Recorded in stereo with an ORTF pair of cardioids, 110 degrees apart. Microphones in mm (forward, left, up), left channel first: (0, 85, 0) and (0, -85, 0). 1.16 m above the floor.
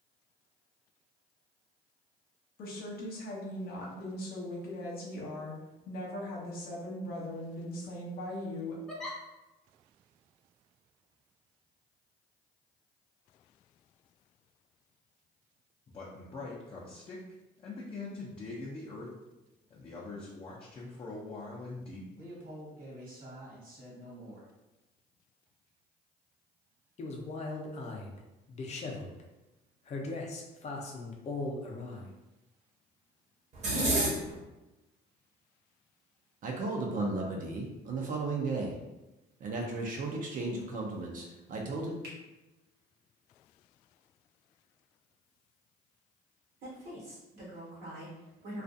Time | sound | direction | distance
2.6 | a woman speaking | 60° left | 0.9 m
8.9 | a giggle | 5° left | 0.7 m
15.9 | a man speaking | 35° left | 0.5 m
22.2 | a man speaking | 60° right | 1.3 m
27.0 | a man speaking | 45° left | 0.7 m
33.5 | a zipper | 45° right | 0.9 m
36.4 | a man speaking | 50° right | 0.5 m
42.0 | a finger snap | 65° right | 1.0 m
46.6 | a woman speaking | 65° right | 1.0 m